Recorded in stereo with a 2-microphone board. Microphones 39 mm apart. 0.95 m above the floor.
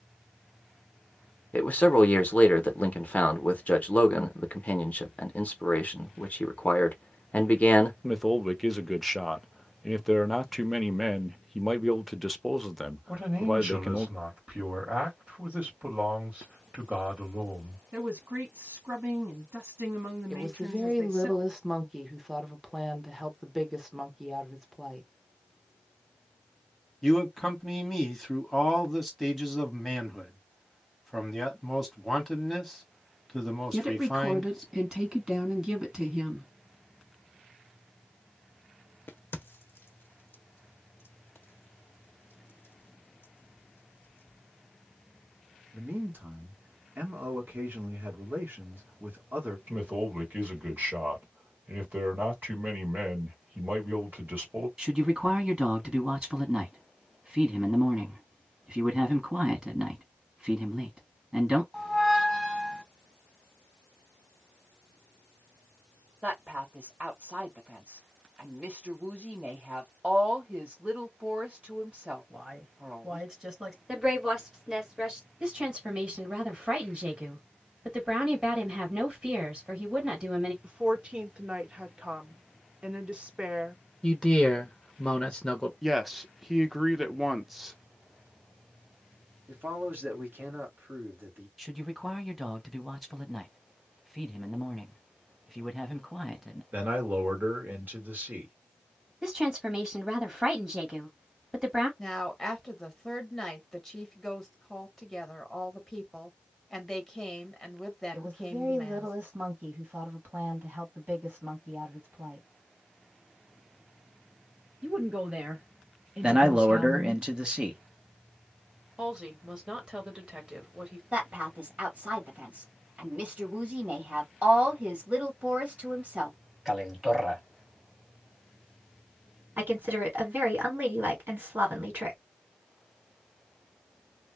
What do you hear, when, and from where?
1.5 s a man speaking: 40° left (ahead or behind), 0.6 m
8.0 s a man speaking: 5° left (ahead or behind), 0.5 m
13.1 s a man speaking: 35° right (ahead or behind), 1.3 m
17.9 s a woman speaking: 80° right, 1.4 m
20.3 s a woman speaking: 5° right (ahead or behind), 0.8 m
27.0 s a man speaking: centre (ahead or behind), 1.1 m
33.7 s a woman speaking: 20° right (ahead or behind), 1.4 m
39.1 s a crack: 70° left (ahead or behind), 0.5 m
45.7 s a man speaking: 55° right (ahead or behind), 1.0 m
49.7 s a man speaking: 55° right (ahead or behind), 1.4 m
54.8 s a man speaking: 20° right (ahead or behind), 1.4 m
61.7 s a squeak: 15° right (ahead or behind), 1.1 m
66.2 s a woman speaking: 25° right (ahead or behind), 1.2 m
72.3 s a man speaking: 15° right (ahead or behind), 1.4 m
73.9 s a woman speaking: 15° right (ahead or behind), 1.2 m
75.4 s a woman speaking: 20° right (ahead or behind), 1.4 m
80.6 s a woman speaking: 25° right (ahead or behind), 0.7 m
84.0 s a man speaking: 15° left (ahead or behind), 0.6 m
85.8 s a man speaking: 5° right (ahead or behind), 0.5 m
89.5 s a man speaking: 60° right (ahead or behind), 1.2 m
91.6 s a man speaking: centre (ahead or behind), 0.9 m
96.7 s a man speaking: 50° right (ahead or behind), 1.2 m
99.2 s a woman speaking: 25° right (ahead or behind), 1.3 m
102.0 s a woman speaking: 5° left (ahead or behind), 0.9 m
108.1 s a woman speaking: 60° right (ahead or behind), 1.5 m
114.8 s a woman speaking: 30° right (ahead or behind), 0.6 m
116.2 s a man speaking: 25° right (ahead or behind), 0.8 m
119.0 s a woman speaking: 20° right (ahead or behind), 1.1 m
121.1 s a woman speaking: 35° right (ahead or behind), 1.2 m
126.7 s a man speaking: 10° right (ahead or behind), 1.3 m
129.6 s a woman speaking: 55° right (ahead or behind), 1.3 m